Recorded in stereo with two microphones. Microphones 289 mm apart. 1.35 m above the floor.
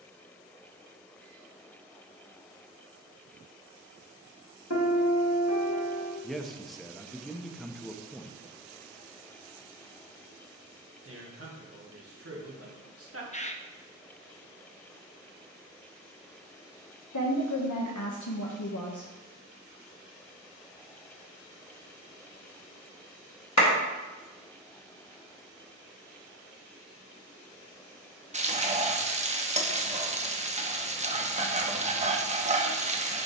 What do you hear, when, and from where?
4.7 s a piano: 60° left (ahead or behind), 1.0 m
6.2 s a man speaking: centre (ahead or behind), 0.7 m
11.1 s a man speaking: 45° right (ahead or behind), 1.6 m
13.3 s a bird: 25° left (ahead or behind), 0.6 m
17.1 s a woman speaking: 75° left (ahead or behind), 0.8 m
23.6 s a clap: 60° left (ahead or behind), 1.7 m
28.3 s frying: 25° right (ahead or behind), 0.8 m